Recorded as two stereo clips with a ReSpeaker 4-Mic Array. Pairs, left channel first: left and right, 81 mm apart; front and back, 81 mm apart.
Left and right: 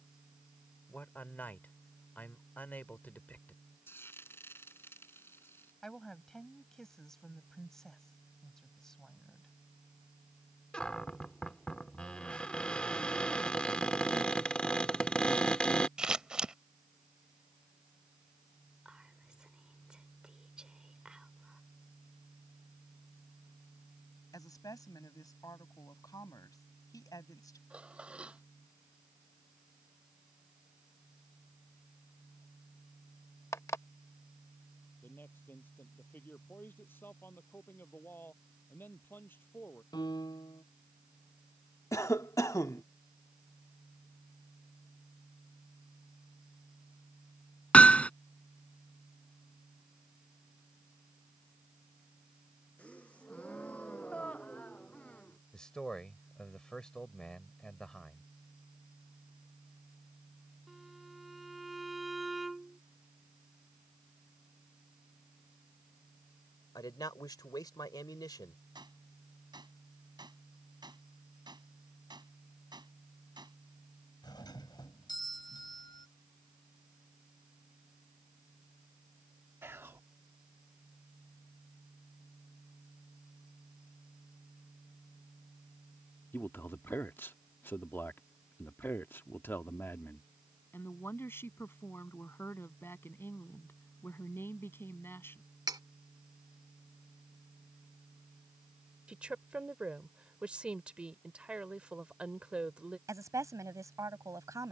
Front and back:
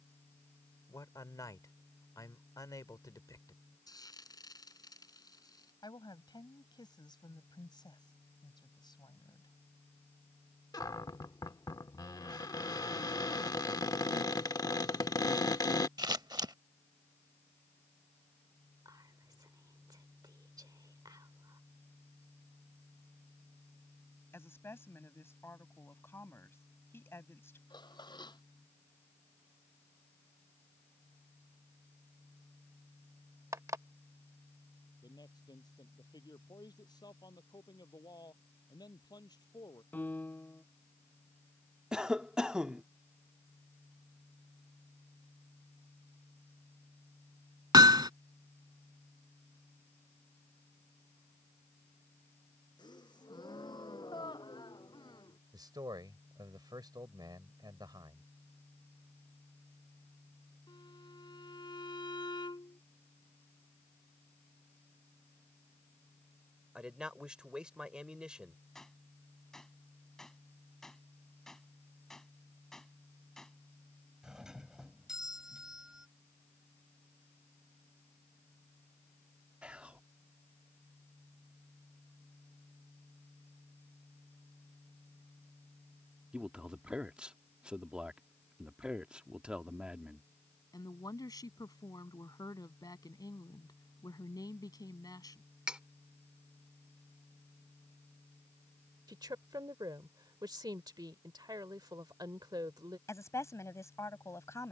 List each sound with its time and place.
0.9 s a man speaking: 25° left
3.9 s frying: 30° left
5.8 s a woman speaking: 5° left
10.7 s a cupboard door: 15° left
16.0 s scissors: 170° right
18.9 s whispering: 170° right
24.3 s a woman speaking: 55° left
27.7 s dishes clattering: 15° right
33.5 s an alarm clock: 140° left
35.0 s a man speaking: 25° left
39.9 s a piano: 65° left
41.9 s a cough: 105° left
47.7 s hammering: 160° left
52.8 s a gasp: 15° left
55.5 s a man speaking: 170° left
60.7 s a violin: straight ahead
66.8 s a man speaking: 105° left
68.8 s a gunshot: 85° right
74.2 s a doorbell: 100° left
79.6 s whispering: 115° right
86.3 s a man speaking: 115° left
90.7 s a woman speaking: 30° left
95.7 s cutlery clinking: 105° right
99.1 s a woman speaking: 165° right
103.1 s a woman speaking: 45° right